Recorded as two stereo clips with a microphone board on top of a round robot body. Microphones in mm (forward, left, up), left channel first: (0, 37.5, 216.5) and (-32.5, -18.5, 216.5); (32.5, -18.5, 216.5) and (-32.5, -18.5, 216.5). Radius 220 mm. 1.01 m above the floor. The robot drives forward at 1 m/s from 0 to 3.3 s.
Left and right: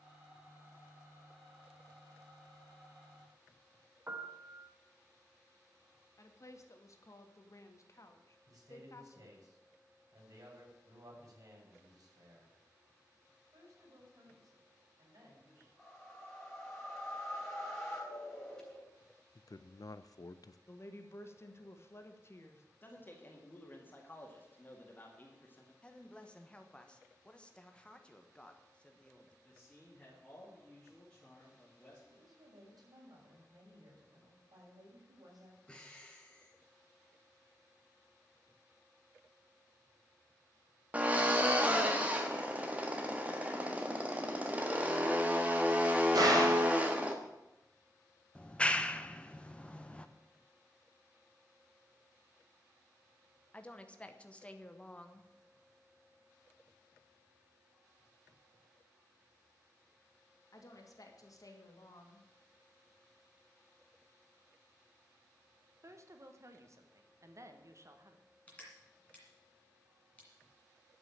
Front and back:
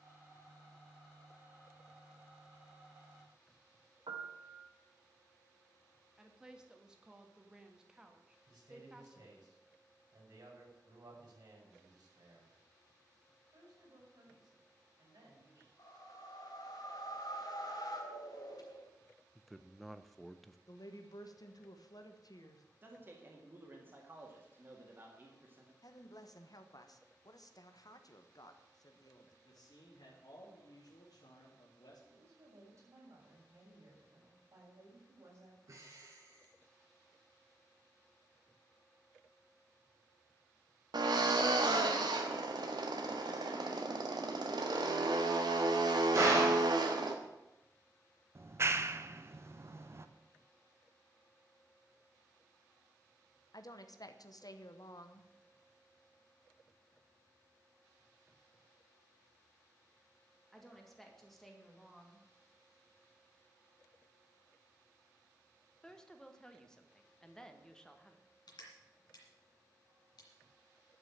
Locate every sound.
4.1 s a piano: straight behind, 0.6 m
6.2 s a woman speaking: 100° left, 1.7 m
8.5 s a man speaking: 150° right, 7.5 m
13.5 s a woman speaking: 155° right, 6 m
15.8 s a whoosh: 20° right, 3 m
19.4 s a man speaking: 90° left, 0.6 m
20.7 s a woman speaking: 15° left, 1.7 m
22.8 s a man speaking: 120° left, 2 m
25.8 s a man speaking: 15° right, 1.6 m
29.4 s a man speaking: 15° right, 3 m
32.1 s a woman speaking: 140° right, 7 m
35.7 s breathing: 135° left, 1.0 m
40.9 s a drill: 170° left, 1.3 m
46.1 s a gunshot: 140° right, 5 m
48.4 s a clap: 130° left, 1.0 m
53.5 s a woman speaking: 10° right, 1.2 m
60.5 s a woman speaking: 85° left, 2.5 m
65.8 s a woman speaking: 80° right, 1.6 m
68.5 s crushing: 10° right, 2 m